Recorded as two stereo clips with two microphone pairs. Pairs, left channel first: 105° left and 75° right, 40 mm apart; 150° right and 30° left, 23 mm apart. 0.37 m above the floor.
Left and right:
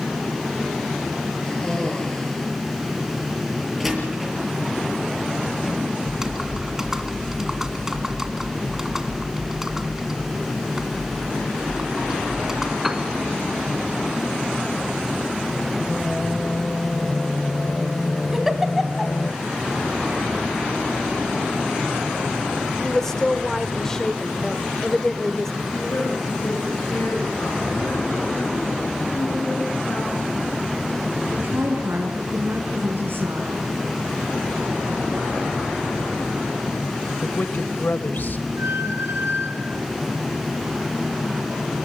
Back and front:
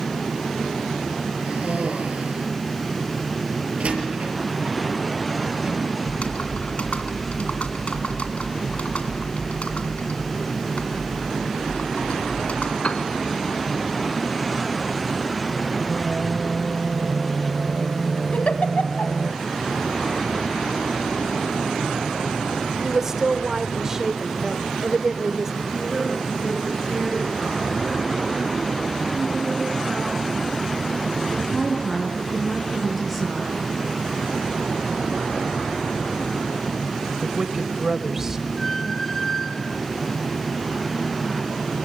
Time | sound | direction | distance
1.4 | a cough | 30° left | 8 m
3.8 | a door slam | 10° left | 6.5 m
6.1 | typing on a keyboard | 160° right | 2 m
12.8 | a piano | 165° right | 2.5 m
15.8 | singing | 70° left | 1.4 m
18.3 | a giggle | 160° right | 2.0 m
22.8 | a woman speaking | 50° left | 1.0 m
25.7 | a woman speaking | 110° left | 6.5 m
31.3 | a woman speaking | 60° right | 5 m
37.2 | a woman speaking | 95° left | 1.9 m
38.6 | a squeak | 70° right | 4 m